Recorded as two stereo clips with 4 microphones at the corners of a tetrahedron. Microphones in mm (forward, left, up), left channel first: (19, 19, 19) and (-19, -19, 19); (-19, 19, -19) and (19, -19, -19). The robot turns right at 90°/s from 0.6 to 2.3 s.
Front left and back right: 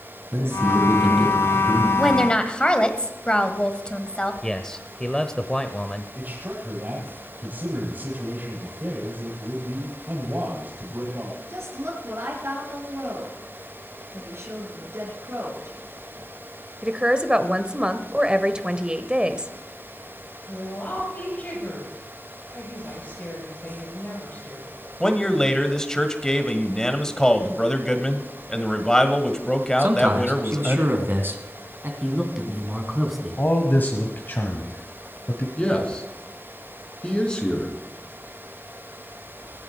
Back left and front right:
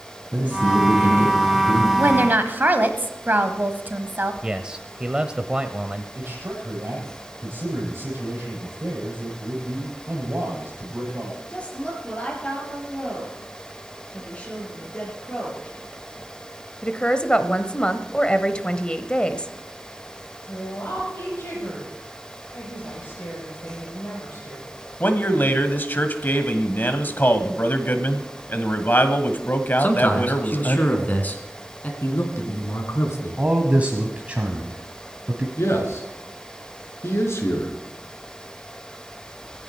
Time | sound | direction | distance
0.3 | a man speaking | 100° right | 6 m
2.0 | a woman speaking | 50° right | 1.4 m
4.4 | a man speaking | 10° right | 0.9 m
6.2 | a man speaking | 90° right | 8 m
11.5 | a woman speaking | 160° right | 5.5 m
16.8 | a woman speaking | straight behind | 1.0 m
20.5 | a woman speaking | 100° left | 9.5 m
25.0 | a man speaking | 115° left | 1.5 m
29.8 | a man speaking | 170° right | 3 m
32.0 | a man speaking | 140° left | 2.5 m
33.4 | a man speaking | 10° left | 1.4 m
35.6 | a man speaking | 115° left | 4.5 m